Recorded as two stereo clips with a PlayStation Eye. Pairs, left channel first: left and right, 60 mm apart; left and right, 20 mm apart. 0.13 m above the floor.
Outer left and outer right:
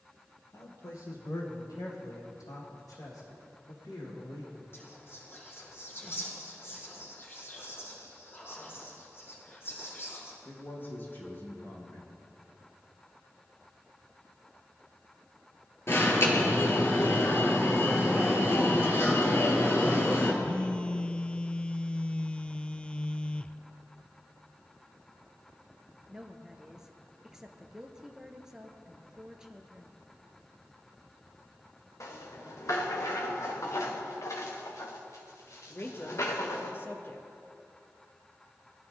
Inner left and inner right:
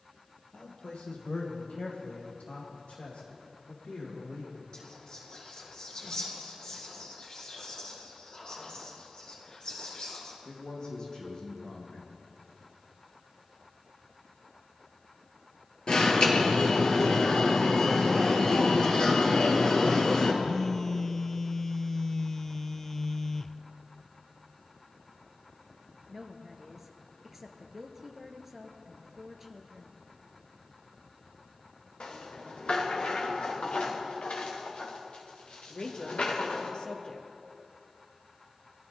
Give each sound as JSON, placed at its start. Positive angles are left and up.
{"t": 0.5, "sound": "a man speaking", "side_deg": 70, "distance_m": 3.5}
{"t": 4.7, "sound": "whispering", "side_deg": 40, "distance_m": 5.0}
{"t": 10.4, "sound": "a man speaking", "side_deg": 40, "distance_m": 6.0}
{"t": 15.9, "sound": "an alarm", "side_deg": 45, "distance_m": 3.5}
{"t": 20.4, "sound": "a phone buzzing", "side_deg": 15, "distance_m": 0.5}
{"t": 26.1, "sound": "a woman speaking", "side_deg": -10, "distance_m": 1.8}
{"t": 32.0, "sound": "a rattle", "side_deg": 55, "distance_m": 3.0}
{"t": 35.7, "sound": "a woman speaking", "side_deg": 40, "distance_m": 2.0}